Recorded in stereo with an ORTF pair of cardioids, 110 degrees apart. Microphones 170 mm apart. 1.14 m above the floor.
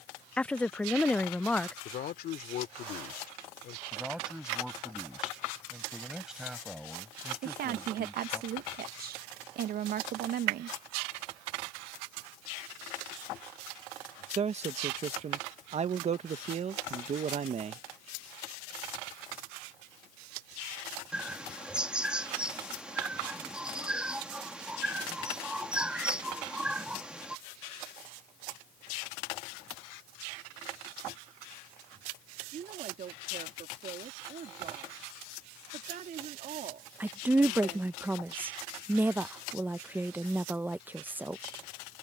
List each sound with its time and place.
0.4 s a woman speaking: 5° left
1.9 s a man speaking: 65° left
3.9 s a man speaking: 5° right
7.4 s a woman speaking: 65° right
14.3 s a man speaking: 40° right
21.1 s a bird: 5° right
32.5 s a woman speaking: 50° right
37.0 s a woman speaking: 10° right